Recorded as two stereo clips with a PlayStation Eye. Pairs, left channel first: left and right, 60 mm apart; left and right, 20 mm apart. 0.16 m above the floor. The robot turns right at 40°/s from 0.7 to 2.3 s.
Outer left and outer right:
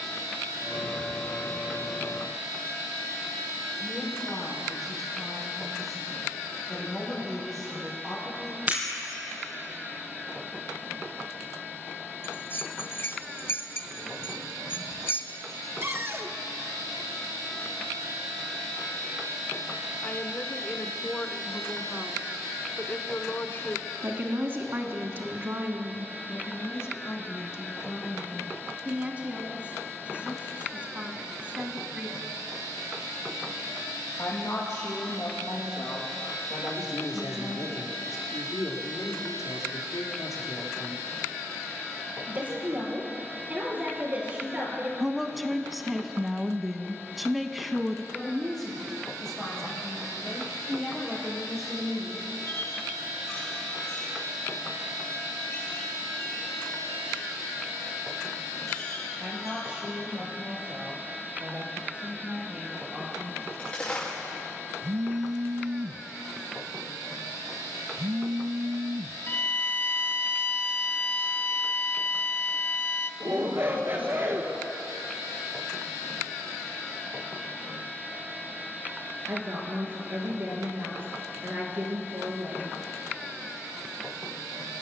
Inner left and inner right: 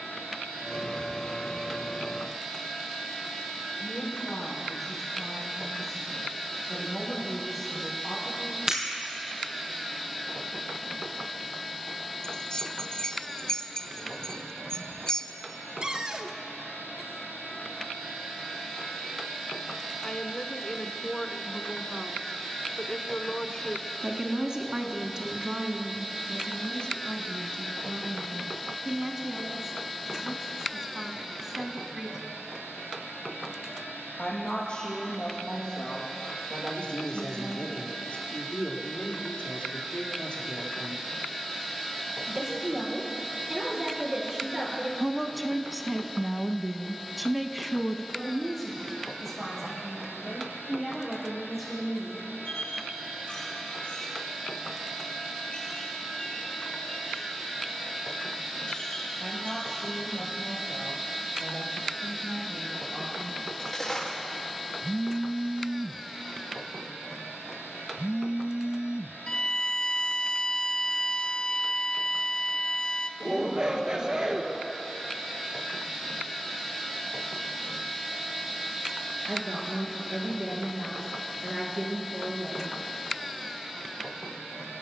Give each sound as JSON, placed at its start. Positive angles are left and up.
{"t": 3.8, "sound": "a woman speaking", "side_deg": 5, "distance_m": 6.0}
{"t": 8.7, "sound": "breaking glass", "side_deg": -30, "distance_m": 2.5}
{"t": 12.2, "sound": "a bell", "side_deg": 40, "distance_m": 0.6}
{"t": 15.8, "sound": "a cupboard door", "side_deg": -40, "distance_m": 0.7}
{"t": 20.0, "sound": "a woman speaking", "side_deg": 35, "distance_m": 1.3}
{"t": 24.0, "sound": "a woman speaking", "side_deg": -40, "distance_m": 1.6}
{"t": 26.3, "sound": "a woman speaking", "side_deg": 50, "distance_m": 2.0}
{"t": 28.9, "sound": "a woman speaking", "side_deg": -20, "distance_m": 1.7}
{"t": 34.2, "sound": "a woman speaking", "side_deg": 55, "distance_m": 6.0}
{"t": 36.8, "sound": "a man speaking", "side_deg": 65, "distance_m": 4.0}
{"t": 42.3, "sound": "a woman speaking", "side_deg": -25, "distance_m": 4.0}
{"t": 45.0, "sound": "a woman speaking", "side_deg": 0, "distance_m": 1.0}
{"t": 48.1, "sound": "a woman speaking", "side_deg": 5, "distance_m": 5.5}
{"t": 52.5, "sound": "a squeak", "side_deg": 55, "distance_m": 8.0}
{"t": 59.2, "sound": "a woman speaking", "side_deg": -15, "distance_m": 3.5}
{"t": 63.4, "sound": "a crack", "side_deg": 20, "distance_m": 7.5}
{"t": 64.8, "sound": "a phone buzzing", "side_deg": -65, "distance_m": 0.6}
{"t": 69.3, "sound": "a violin", "side_deg": 35, "distance_m": 0.6}
{"t": 73.2, "sound": "a shout", "side_deg": -35, "distance_m": 2.0}
{"t": 79.3, "sound": "a woman speaking", "side_deg": -35, "distance_m": 3.5}